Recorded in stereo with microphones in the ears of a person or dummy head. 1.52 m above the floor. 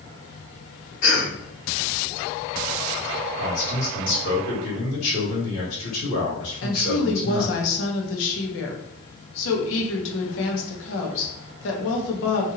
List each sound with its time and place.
1.0 s a cough: 75° left (ahead or behind), 1.8 m
3.4 s a man speaking: 80° left, 2 m
6.6 s a woman speaking: 70° left (ahead or behind), 1.3 m